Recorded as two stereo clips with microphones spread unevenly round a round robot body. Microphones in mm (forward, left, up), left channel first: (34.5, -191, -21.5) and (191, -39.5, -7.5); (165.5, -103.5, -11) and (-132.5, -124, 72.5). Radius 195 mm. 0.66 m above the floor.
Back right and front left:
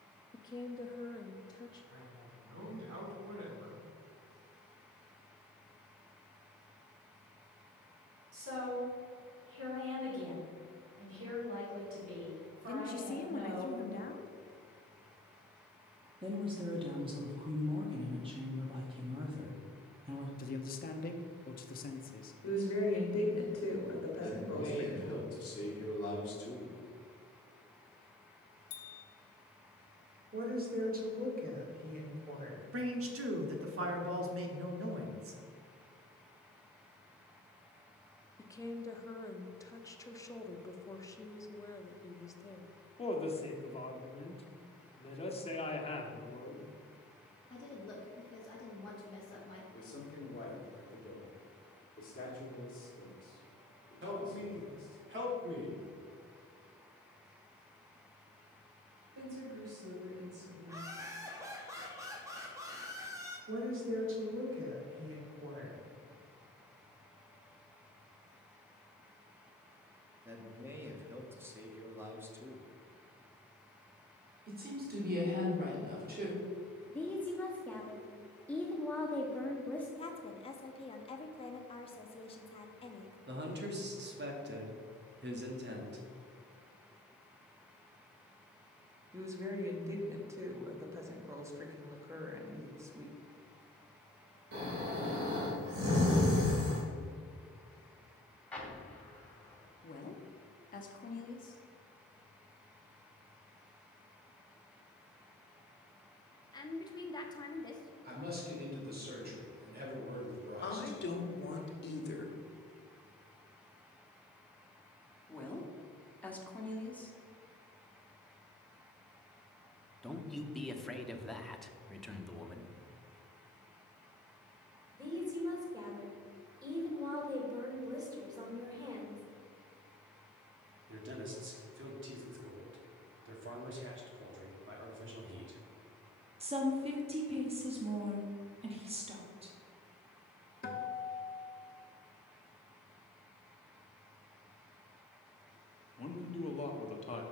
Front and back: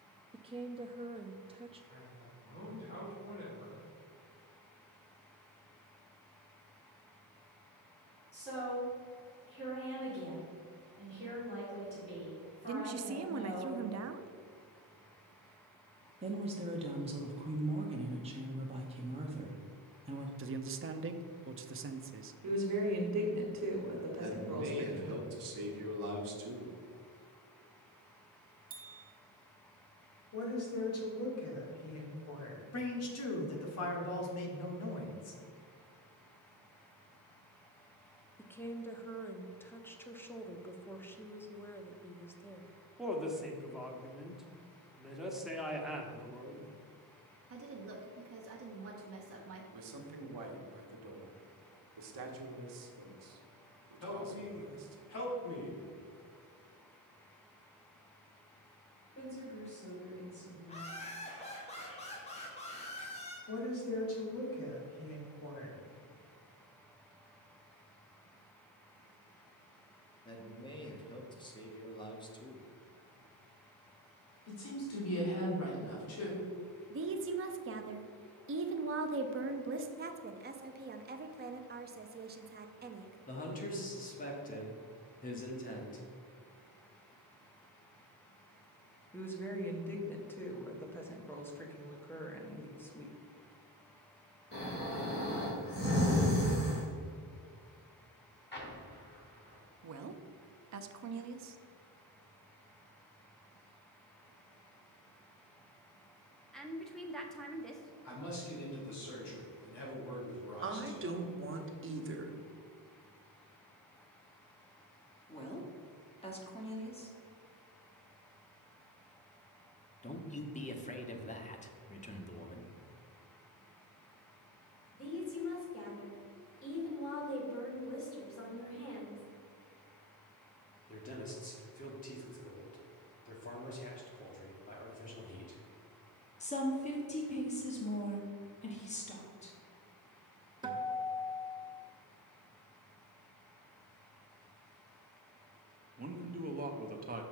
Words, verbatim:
He came to her and touched her. No doubt whatever. So, here I am again, and here likely to be. Didn't you see him when I threw him down? Then was there a damsel of Queen Morgan in her chamber by King Arthur? Now, to the understanding or to the senses? He was very indignant too at the peasant girl's death. They had helped to save your lives too. What is there to look at? He inquired. Strange too that the fireballs made no noise. He came to her and touched her shoulder before she was aware that he was there. For the sake of argument, let us say I am the Lord. I didn't look because I didn't want to mess up my... There's something white at the door. The statue was split. Help me, help me! Enter Lucinda instantly. What is there to look at? He inquired. And may have helped to save your lives too. It seems to be a handwriting of Chu. These you must gather. Even while they burn bliss, that's been S O P on every planet our associations had any. The hunters suspected his intent. He was very indignant too at the peasant girls drinking liquor and eating sweet. Well? Asked Cornelius. And between that time and this? I must get into the surgery and have a word with Ross. I don't want either. Well? Asked Cornelius. Don't you be afraid of that, returned the woman. These you must gather, even while they burn blisters on your hands. Their dentists filled teeth with gold. Their farmers hatched poultry by artificial heat. Some fifty paces more, and he stopped. One can do a lot with a tile.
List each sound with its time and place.
0.3 s a woman speaking: 90° right, 0.5 m
1.9 s a man speaking: 60° left, 2.0 m
8.3 s a woman speaking: 65° left, 2 m
12.7 s a woman speaking: 140° right, 0.6 m
16.2 s a woman speaking: 100° left, 0.8 m
20.4 s a man speaking: 120° right, 0.6 m
22.4 s a woman speaking: 155° right, 1.5 m
24.2 s a man speaking: 155° left, 1.0 m
28.7 s a bell: 150° right, 1.0 m
30.3 s a woman speaking: 5° right, 2 m
32.7 s a man speaking: 30° left, 1.3 m
38.4 s a woman speaking: 65° right, 1.0 m
43.0 s a woman speaking: 80° right, 1.4 m
47.5 s a woman speaking: 175° right, 1.2 m
49.7 s a man speaking: 170° left, 1.1 m
54.0 s a man speaking: 20° left, 2.5 m
59.1 s a woman speaking: 75° left, 2 m
60.6 s laughter: 30° right, 1.1 m
63.5 s a woman speaking: 30° left, 2 m
70.2 s a man speaking: 35° right, 1.3 m
74.5 s a woman speaking: straight ahead, 2 m
76.9 s a woman speaking: 155° left, 0.5 m
80.0 s a woman speaking: 115° right, 0.6 m
83.3 s a man speaking: 35° left, 1.2 m
89.1 s a woman speaking: 25° right, 1.1 m
94.5 s snoring: 60° left, 2 m
98.5 s an explosion: 50° right, 2 m
99.8 s a woman speaking: 155° right, 0.7 m
106.5 s a woman speaking: 70° right, 1.4 m
108.0 s a man speaking: straight ahead, 3 m
110.6 s a woman speaking: 120° right, 1.2 m
115.3 s a woman speaking: 55° right, 1.8 m
120.0 s a man speaking: 50° right, 1.1 m
124.9 s a woman speaking: 30° right, 2.5 m
130.9 s a man speaking: 45° left, 1.5 m
136.4 s a woman speaking: 5° right, 1.2 m
140.6 s a guitar: 95° right, 1.2 m
146.0 s a man speaking: 110° right, 1.0 m